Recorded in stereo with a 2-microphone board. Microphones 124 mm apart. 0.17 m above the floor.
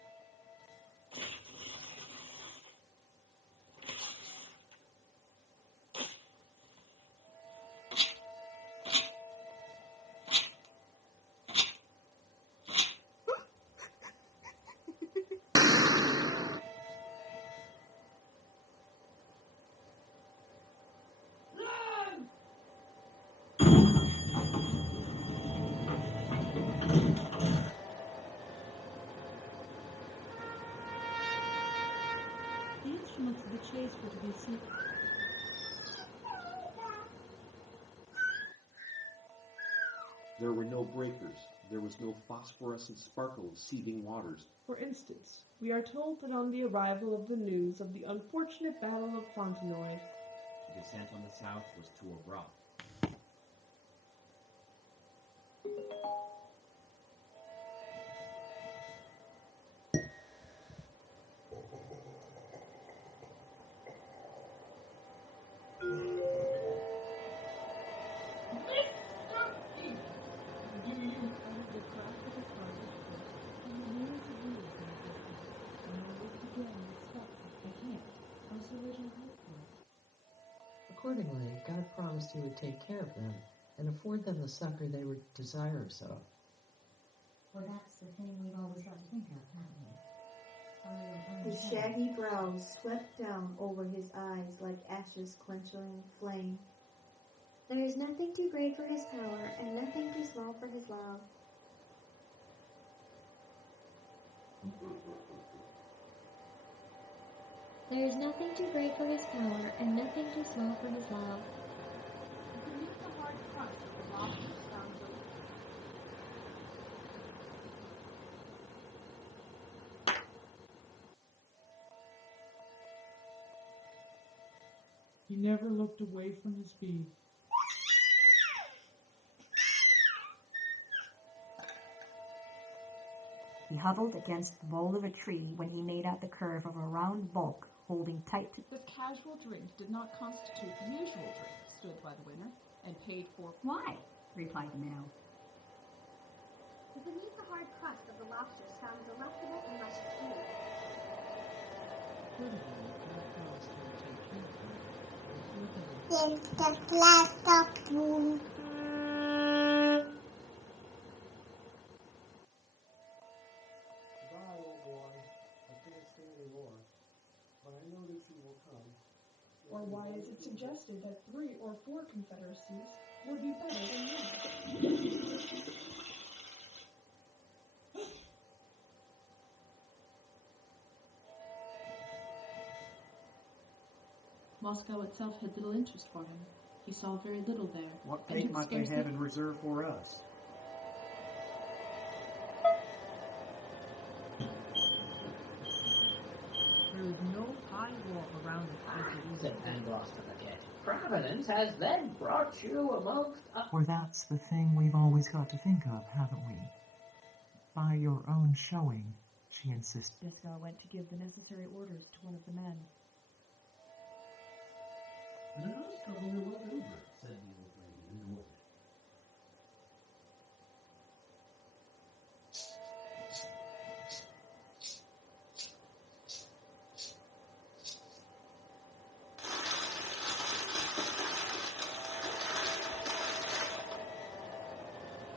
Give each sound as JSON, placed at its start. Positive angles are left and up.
{"t": 1.1, "sound": "tearing paper", "side_deg": -45, "distance_m": 1.8}
{"t": 7.9, "sound": "a rattle", "side_deg": -50, "distance_m": 2.0}
{"t": 13.3, "sound": "a giggle", "side_deg": 30, "distance_m": 0.5}
{"t": 15.6, "sound": "an explosion", "side_deg": -30, "distance_m": 0.7}
{"t": 21.5, "sound": "a shout", "side_deg": 35, "distance_m": 5.5}
{"t": 23.6, "sound": "a sliding door", "side_deg": 55, "distance_m": 1.5}
{"t": 30.3, "sound": "a trumpet", "side_deg": -5, "distance_m": 4.5}
{"t": 32.8, "sound": "a woman speaking", "side_deg": 50, "distance_m": 1.8}
{"t": 34.7, "sound": "singing", "side_deg": 25, "distance_m": 9.0}
{"t": 40.4, "sound": "a man speaking", "side_deg": 40, "distance_m": 3.0}
{"t": 44.7, "sound": "a woman speaking", "side_deg": -60, "distance_m": 2.0}
{"t": 50.7, "sound": "a man speaking", "side_deg": 65, "distance_m": 3.0}
{"t": 52.8, "sound": "a crack", "side_deg": 0, "distance_m": 1.5}
{"t": 55.6, "sound": "a ringtone", "side_deg": 50, "distance_m": 0.6}
{"t": 59.9, "sound": "dishes clattering", "side_deg": -5, "distance_m": 1.6}
{"t": 61.5, "sound": "laughter", "side_deg": -15, "distance_m": 4.5}
{"t": 65.8, "sound": "a doorbell", "side_deg": 25, "distance_m": 3.5}
{"t": 68.5, "sound": "a shout", "side_deg": 45, "distance_m": 3.5}
{"t": 71.4, "sound": "a woman speaking", "side_deg": -55, "distance_m": 2.0}
{"t": 77.6, "sound": "a woman speaking", "side_deg": 45, "distance_m": 7.5}
{"t": 80.9, "sound": "a woman speaking", "side_deg": 35, "distance_m": 4.5}
{"t": 87.5, "sound": "a woman speaking", "side_deg": 30, "distance_m": 8.0}
{"t": 91.4, "sound": "a woman speaking", "side_deg": 25, "distance_m": 5.5}
{"t": 97.7, "sound": "a woman speaking", "side_deg": 30, "distance_m": 4.0}
{"t": 104.6, "sound": "laughter", "side_deg": -5, "distance_m": 7.5}
{"t": 107.9, "sound": "a woman speaking", "side_deg": 45, "distance_m": 2.0}
{"t": 112.5, "sound": "a woman speaking", "side_deg": 40, "distance_m": 6.5}
{"t": 114.2, "sound": "an explosion", "side_deg": -40, "distance_m": 1.4}
{"t": 120.1, "sound": "a clap", "side_deg": 55, "distance_m": 4.5}
{"t": 125.3, "sound": "a woman speaking", "side_deg": 60, "distance_m": 2.0}
{"t": 127.5, "sound": "a baby crying", "side_deg": -65, "distance_m": 2.0}
{"t": 131.6, "sound": "a clink", "side_deg": -40, "distance_m": 2.5}
{"t": 133.7, "sound": "a woman speaking", "side_deg": -20, "distance_m": 1.1}
{"t": 138.7, "sound": "a woman speaking", "side_deg": 40, "distance_m": 1.5}
{"t": 143.6, "sound": "a woman speaking", "side_deg": 10, "distance_m": 1.8}
{"t": 146.9, "sound": "a woman speaking", "side_deg": -35, "distance_m": 2.5}
{"t": 152.2, "sound": "a woman speaking", "side_deg": -65, "distance_m": 3.0}
{"t": 156.1, "sound": "singing", "side_deg": -25, "distance_m": 1.2}
{"t": 158.6, "sound": "a violin", "side_deg": -20, "distance_m": 1.0}
{"t": 164.2, "sound": "a man speaking", "side_deg": 25, "distance_m": 8.0}
{"t": 169.7, "sound": "a woman speaking", "side_deg": 45, "distance_m": 5.0}
{"t": 173.7, "sound": "a toilet flushing", "side_deg": 75, "distance_m": 4.5}
{"t": 177.9, "sound": "a sneeze", "side_deg": -65, "distance_m": 4.0}
{"t": 184.6, "sound": "a woman speaking", "side_deg": -45, "distance_m": 2.5}
{"t": 188.0, "sound": "a man speaking", "side_deg": 25, "distance_m": 1.7}
{"t": 192.6, "sound": "dishes clattering", "side_deg": 10, "distance_m": 0.8}
{"t": 194.4, "sound": "a fire alarm", "side_deg": 60, "distance_m": 5.0}
{"t": 196.9, "sound": "a woman speaking", "side_deg": 15, "distance_m": 1.3}
{"t": 198.8, "sound": "a man speaking", "side_deg": 30, "distance_m": 5.0}
{"t": 203.7, "sound": "a woman speaking", "side_deg": -20, "distance_m": 1.0}
{"t": 210.2, "sound": "a woman speaking", "side_deg": 15, "distance_m": 1.4}
{"t": 215.6, "sound": "a man speaking", "side_deg": 55, "distance_m": 7.5}
{"t": 222.5, "sound": "a dropped coin", "side_deg": 40, "distance_m": 9.5}
{"t": 229.4, "sound": "crumpling", "side_deg": -10, "distance_m": 5.0}